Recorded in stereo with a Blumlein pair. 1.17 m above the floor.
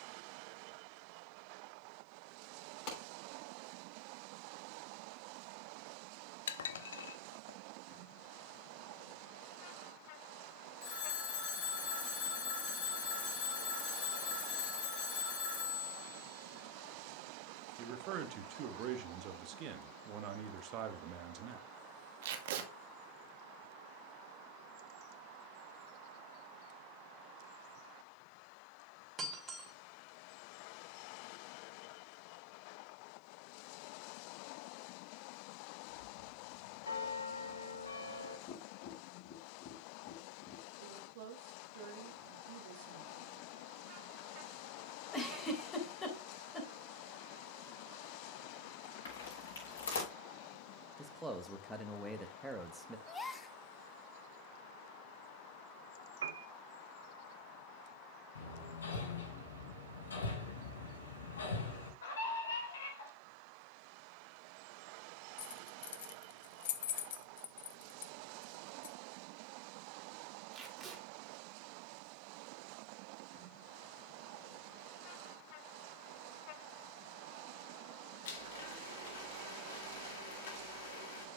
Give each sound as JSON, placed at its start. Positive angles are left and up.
{"t": 2.9, "sound": "a clap", "azimuth_deg": 35, "distance_m": 3.0}
{"t": 6.5, "sound": "dishes clattering", "azimuth_deg": 60, "distance_m": 0.5}
{"t": 10.8, "sound": "a phone ringing", "azimuth_deg": 40, "distance_m": 2.0}
{"t": 17.8, "sound": "a man speaking", "azimuth_deg": -40, "distance_m": 1.1}
{"t": 22.2, "sound": "tape being pulled", "azimuth_deg": -55, "distance_m": 1.2}
{"t": 29.2, "sound": "breaking glass", "azimuth_deg": -20, "distance_m": 2.5}
{"t": 35.9, "sound": "a bell", "azimuth_deg": 70, "distance_m": 1.6}
{"t": 38.5, "sound": "tapping", "azimuth_deg": 30, "distance_m": 3.5}
{"t": 40.8, "sound": "a woman speaking", "azimuth_deg": -50, "distance_m": 1.8}
{"t": 45.1, "sound": "a giggle", "azimuth_deg": 15, "distance_m": 3.0}
{"t": 49.0, "sound": "footsteps", "azimuth_deg": 65, "distance_m": 4.0}
{"t": 51.0, "sound": "a man speaking", "azimuth_deg": -5, "distance_m": 1.2}
{"t": 53.1, "sound": "a gasp", "azimuth_deg": 15, "distance_m": 0.7}
{"t": 56.2, "sound": "a piano", "azimuth_deg": -65, "distance_m": 0.8}
{"t": 58.4, "sound": "hammering", "azimuth_deg": 70, "distance_m": 4.0}
{"t": 62.0, "sound": "a scream", "azimuth_deg": 65, "distance_m": 2.5}
{"t": 65.4, "sound": "keys jangling", "azimuth_deg": 55, "distance_m": 0.8}
{"t": 70.5, "sound": "tape being pulled", "azimuth_deg": -20, "distance_m": 2.5}
{"t": 78.2, "sound": "a blender", "azimuth_deg": 55, "distance_m": 1.9}